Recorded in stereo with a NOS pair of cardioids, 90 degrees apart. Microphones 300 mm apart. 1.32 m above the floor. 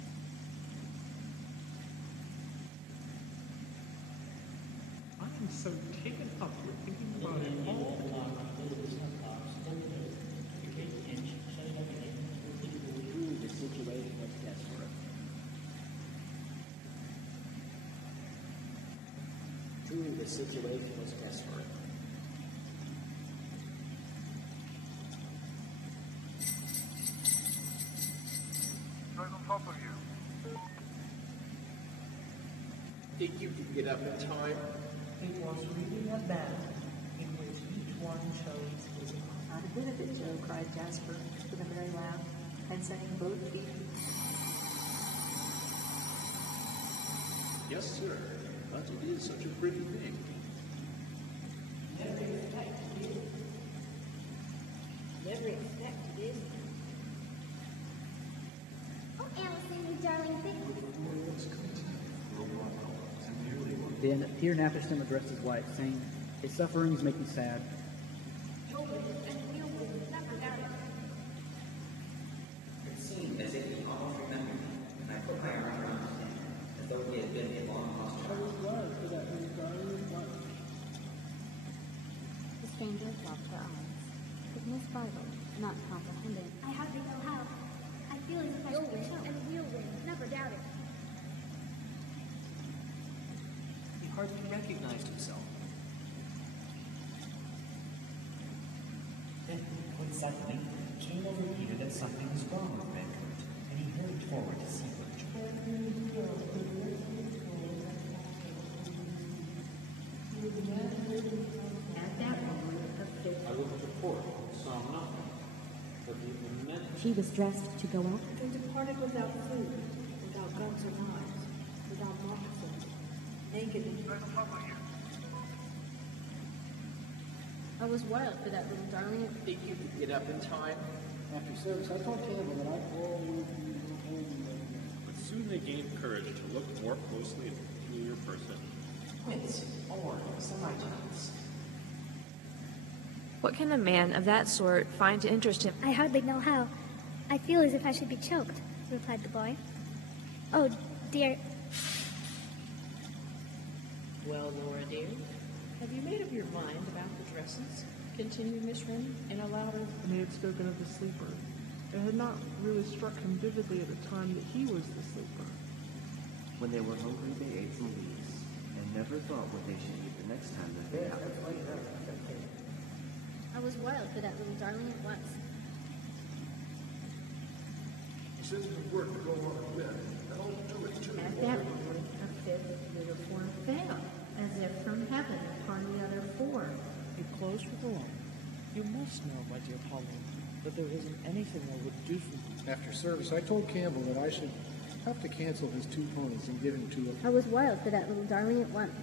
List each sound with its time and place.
5.2 s a woman speaking: 65° left, 1.9 m
7.1 s a man speaking: 25° left, 8 m
13.1 s a man speaking: straight ahead, 3 m
19.9 s a man speaking: 10° left, 4 m
26.4 s a bell: 55° left, 2.5 m
29.2 s a man speaking: 5° left, 0.6 m
33.2 s a woman speaking: 35° right, 3.5 m
35.2 s a woman speaking: 10° right, 6 m
39.5 s a woman speaking: 10° right, 4 m
43.9 s an alarm clock: 35° left, 5.5 m
47.7 s a man speaking: 35° left, 3 m
51.9 s a woman speaking: 65° left, 9.5 m
55.2 s a woman speaking: 25° left, 4 m
59.2 s a woman speaking: 45° left, 1.5 m
60.6 s a man speaking: 60° right, 9.5 m
64.0 s a man speaking: 30° left, 0.9 m
68.7 s a woman speaking: 60° right, 9.5 m
72.9 s a man speaking: 30° left, 7 m
78.3 s a woman speaking: 20° left, 3.5 m
82.6 s a woman speaking: 15° left, 1.7 m
86.6 s a woman speaking: 65° left, 3 m
88.7 s a woman speaking: 30° right, 1.1 m
94.0 s a man speaking: 65° left, 2.5 m
99.5 s a man speaking: 25° right, 6.5 m
105.3 s a woman speaking: 15° left, 7 m
112.0 s a woman speaking: 50° left, 3 m
113.5 s a man speaking: 25° right, 4 m
117.0 s a woman speaking: 25° right, 1.3 m
118.3 s a woman speaking: 30° right, 5 m
124.1 s a man speaking: 30° right, 3 m
127.8 s a woman speaking: 65° right, 2 m
129.5 s a woman speaking: 45° right, 3.5 m
131.3 s a man speaking: 15° right, 3 m
132.9 s a man speaking: 25° left, 3 m
135.1 s a man speaking: 40° right, 2 m
139.2 s a woman speaking: 10° right, 9.5 m
143.4 s a woman speaking: 50° right, 0.6 m
145.8 s a woman speaking: 30° left, 0.6 m
151.7 s crushing: 45° left, 1.1 m
154.2 s a woman speaking: 30° left, 2 m
160.0 s a woman speaking: 60° right, 0.8 m
166.6 s a man speaking: 60° right, 1.8 m
170.9 s a man speaking: 5° left, 7 m
173.5 s a woman speaking: 50° right, 1.7 m
178.4 s a man speaking: 45° right, 4.5 m
181.2 s a woman speaking: 60° right, 2 m
187.2 s a woman speaking: 30° right, 0.9 m
192.7 s a man speaking: 35° left, 1.5 m
197.2 s a woman speaking: 35° left, 0.6 m